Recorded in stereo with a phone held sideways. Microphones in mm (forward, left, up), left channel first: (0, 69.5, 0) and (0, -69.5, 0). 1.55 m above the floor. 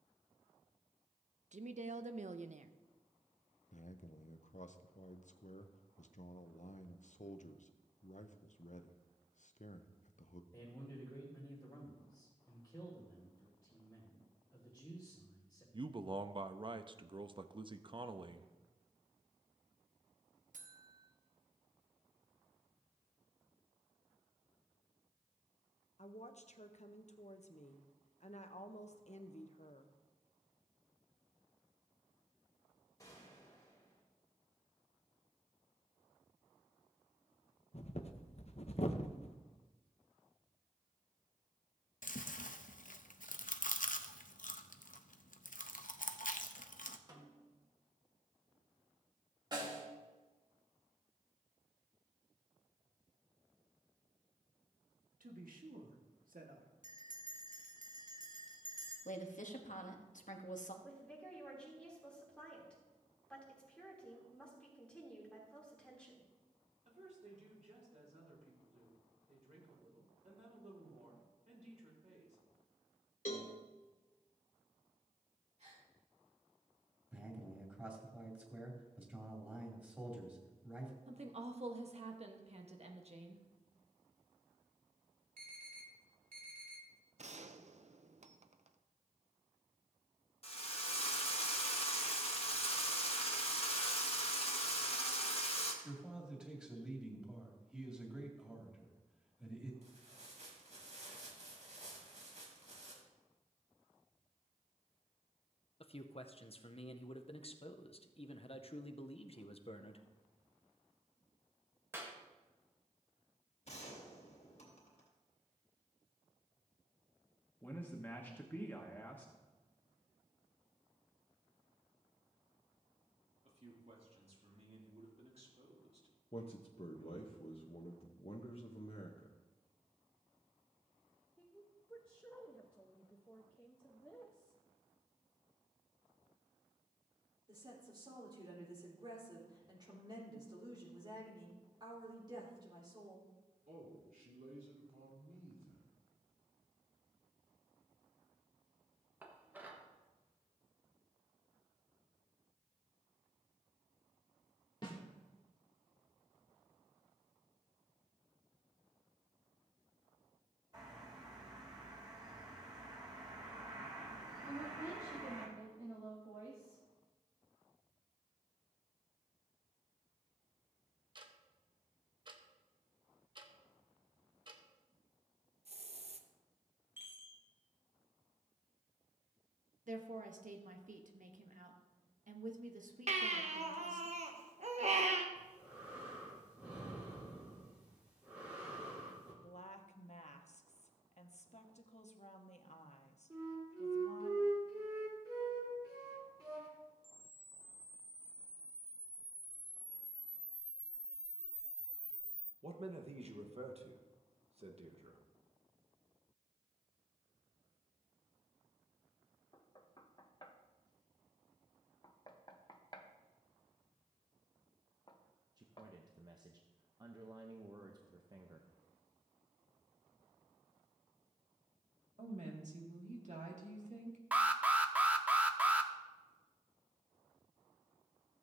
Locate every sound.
1.5 s a woman speaking: 60° right (ahead or behind), 0.6 m
3.7 s a man speaking: 60° left (ahead or behind), 0.6 m
10.5 s a man speaking: 15° left (ahead or behind), 3 m
15.7 s a man speaking: 35° right (ahead or behind), 0.5 m
20.5 s a buzzer: 65° right (ahead or behind), 0.9 m
26.0 s a woman speaking: 55° left (ahead or behind), 0.7 m
33.0 s a gunshot: 25° left (ahead or behind), 2.5 m
37.7 s breathing: 50° left (ahead or behind), 0.7 m
42.0 s chewing: 70° left (ahead or behind), 0.6 m
47.1 s a snare drum: 30° right (ahead or behind), 1.3 m
49.5 s a snare drum: 30° right (ahead or behind), 4 m
55.2 s a man speaking: 80° right, 1.5 m
56.8 s a bell: 60° right (ahead or behind), 1.8 m
59.0 s a woman speaking: 65° left (ahead or behind), 1.1 m
60.8 s a woman speaking: 10° left (ahead or behind), 3 m
66.8 s a woman speaking: 60° right (ahead or behind), 4 m
73.2 s a cowbell: 70° left (ahead or behind), 1.6 m
75.6 s a gasp: 55° right (ahead or behind), 2 m
77.1 s a man speaking: 15° right (ahead or behind), 2.5 m
81.1 s a woman speaking: 50° right (ahead or behind), 1.1 m
85.4 s an alarm: 85° right, 2.5 m
87.2 s a gunshot: 55° right (ahead or behind), 0.6 m
90.4 s a drill: 45° left (ahead or behind), 1.2 m
95.8 s a man speaking: 5° right (ahead or behind), 2 m
99.8 s tearing paper: 55° right (ahead or behind), 2.5 m
105.8 s a man speaking: 45° left (ahead or behind), 0.6 m
111.9 s a clap: 15° right (ahead or behind), 1.3 m
113.7 s a gunshot: 50° left (ahead or behind), 3 m
117.6 s a man speaking: 15° left (ahead or behind), 1.0 m
123.5 s a man speaking: 50° right (ahead or behind), 2.5 m
126.3 s a man speaking: 45° left (ahead or behind), 0.7 m
131.4 s a woman speaking: 10° left (ahead or behind), 0.8 m
137.5 s a woman speaking: 30° right (ahead or behind), 3.5 m
143.7 s a man speaking: 80° right, 3.5 m
149.2 s dishes clattering: 15° right (ahead or behind), 1.2 m
154.8 s a snare drum: 30° left (ahead or behind), 2 m
160.7 s a bird: 30° right (ahead or behind), 2.5 m
164.5 s a woman speaking: 20° right (ahead or behind), 2.5 m
171.2 s ticking: 35° right (ahead or behind), 0.9 m
175.7 s a hiss: 50° right (ahead or behind), 0.7 m
177.0 s a chime: 15° right (ahead or behind), 1.5 m
179.9 s a woman speaking: 70° right (ahead or behind), 0.9 m
183.1 s a baby crying: 55° right (ahead or behind), 1.0 m
185.3 s breathing: 10° right (ahead or behind), 3.5 m
189.4 s a woman speaking: 55° left (ahead or behind), 0.9 m
193.3 s a flute: 30° right (ahead or behind), 3 m
197.0 s a camera shutter: 40° left (ahead or behind), 0.8 m
202.6 s a man speaking: 50° right (ahead or behind), 1.1 m
209.5 s knocking: 30° left (ahead or behind), 0.8 m
215.6 s a man speaking: 30° right (ahead or behind), 0.7 m
222.2 s a woman speaking: 60° right (ahead or behind), 2 m
224.3 s an alarm: 10° right (ahead or behind), 0.6 m